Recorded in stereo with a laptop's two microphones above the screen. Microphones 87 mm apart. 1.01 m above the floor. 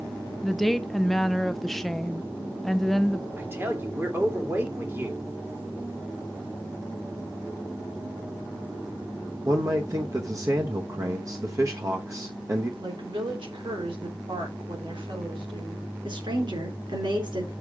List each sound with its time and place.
0.4 s a woman speaking: 5° left (ahead or behind), 0.6 m
3.4 s a man speaking: 25° right (ahead or behind), 3 m
9.4 s a man speaking: 40° right (ahead or behind), 0.7 m
12.8 s a woman speaking: 75° right (ahead or behind), 3.5 m
16.0 s a woman speaking: 65° right (ahead or behind), 3.5 m